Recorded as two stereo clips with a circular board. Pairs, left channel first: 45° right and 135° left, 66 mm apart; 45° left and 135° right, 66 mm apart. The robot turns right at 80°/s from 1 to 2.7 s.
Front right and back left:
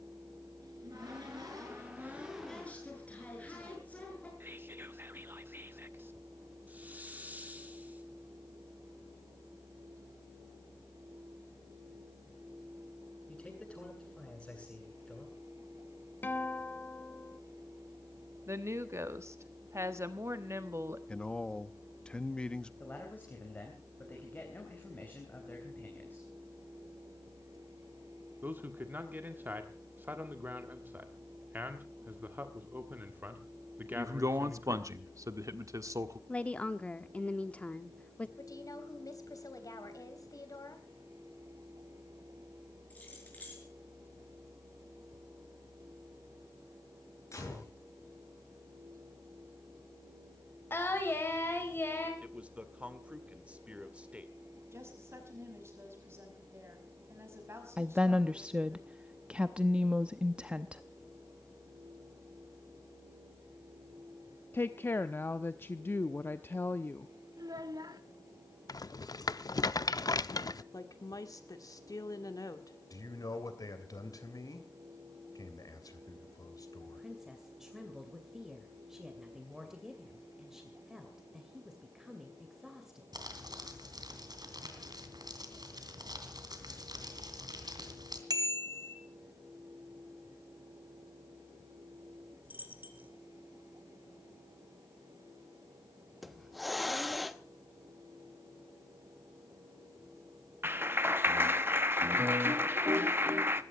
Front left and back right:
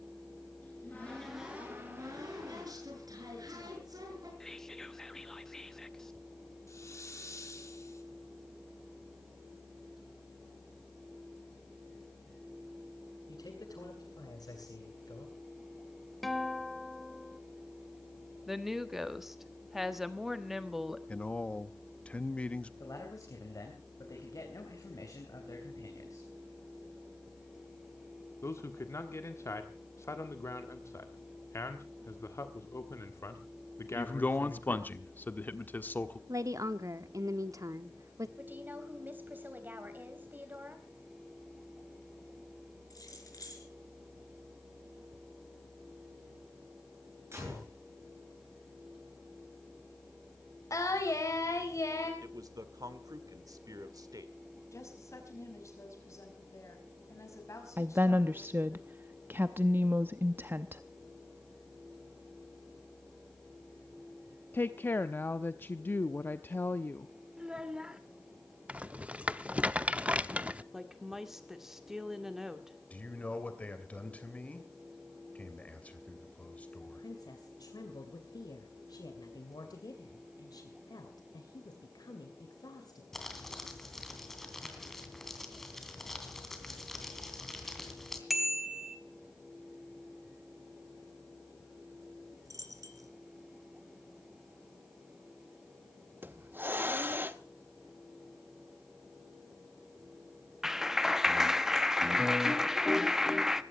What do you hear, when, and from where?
0.6 s a cupboard door: 110° left, 6.5 m; by 4.3 s 115° right, 6.5 m
4.4 s whispering: 120° left, 0.5 m
6.7 s a hiss: 75° left, 2.0 m
13.3 s a man speaking: 30° left, 9.5 m
16.2 s a guitar: 40° right, 1.0 m
18.5 s a woman speaking: 140° left, 1.5 m
21.1 s a man speaking: 10° left, 0.8 m
22.8 s a man speaking: 15° left, 3.5 m
28.4 s a man speaking: 80° left, 1.7 m
33.9 s a man speaking: 105° left, 1.3 m
36.3 s a woman speaking: 115° right, 1.2 m
38.4 s a woman speaking: 75° right, 3.5 m
42.9 s keys jangling: 20° left, 6 m
47.3 s a gunshot: 90° right, 9.5 m
50.7 s singing: 10° left, 4 m
52.2 s a man speaking: 155° right, 1.8 m
54.7 s a woman speaking: 85° left, 5.5 m
57.8 s a woman speaking: 160° right, 0.7 m
64.5 s a woman speaking: straight ahead, 0.7 m
67.4 s a child speaking: 145° left, 1.7 m
68.7 s a rattle: 65° right, 0.6 m
70.7 s a woman speaking: 50° right, 2 m
72.9 s a man speaking: 25° right, 3 m
76.8 s a woman speaking: 50° left, 2.5 m
83.1 s crumpling: 130° left, 2.5 m
88.3 s a bicycle bell: 140° left, 2.5 m
92.5 s a dropped coin: 160° right, 2 m
96.2 s a hiss: 135° right, 0.9 m
100.6 s a clap: 145° left, 0.9 m